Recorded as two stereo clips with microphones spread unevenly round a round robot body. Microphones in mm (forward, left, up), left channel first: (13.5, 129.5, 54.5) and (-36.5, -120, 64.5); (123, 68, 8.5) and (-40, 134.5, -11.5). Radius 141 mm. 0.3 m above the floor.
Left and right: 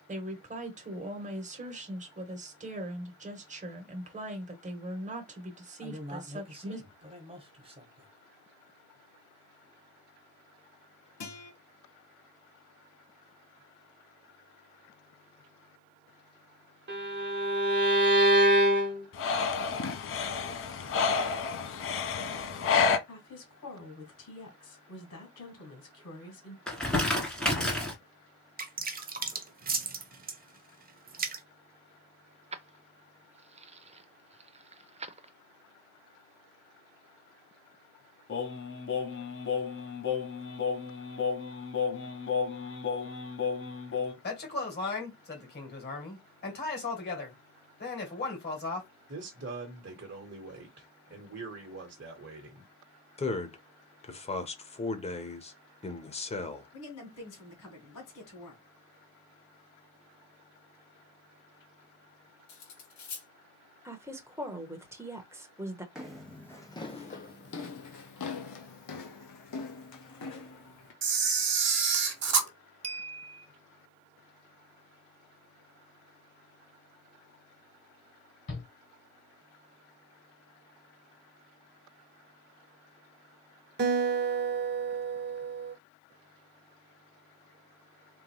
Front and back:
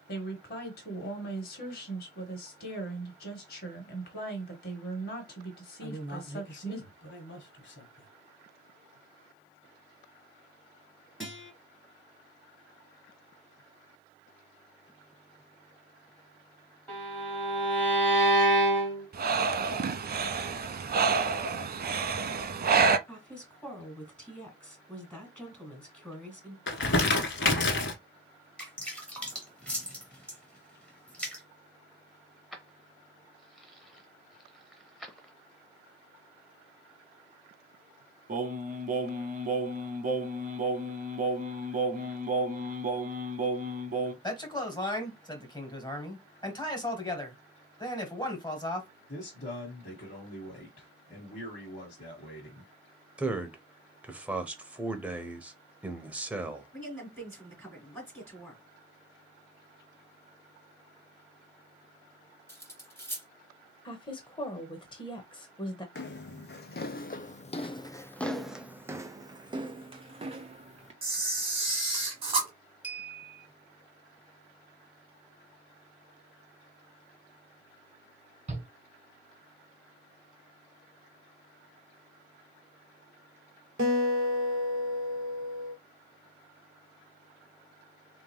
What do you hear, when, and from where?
0.1 s a woman speaking: 45° right, 1.4 m
5.8 s a man speaking: 35° right, 1.8 m
11.2 s a guitar: 65° left, 2.5 m
16.9 s a violin: 110° right, 1.8 m
19.1 s breathing: 120° left, 0.7 m
23.1 s a woman speaking: 60° left, 3 m
26.7 s crumpling: 10° right, 1.3 m
28.6 s dripping: 115° right, 0.9 m
32.5 s keys jangling: 125° right, 0.6 m
38.3 s singing: 120° left, 1.1 m
44.2 s a man speaking: 45° left, 2.5 m
49.1 s a man speaking: 75° right, 1.2 m
53.2 s a man speaking: 95° left, 0.9 m
56.7 s a woman speaking: 55° left, 2.5 m
62.5 s cutlery clinking: 55° left, 2 m
63.9 s a woman speaking: 35° right, 0.9 m
66.0 s footsteps: 15° right, 1.1 m; by 70.9 s 105° left, 1.8 m
71.0 s a camera shutter: 140° right, 1.3 m
72.8 s a clink: 140° right, 0.5 m
78.5 s a shout: 110° left, 2.5 m
83.8 s a guitar: 155° right, 0.8 m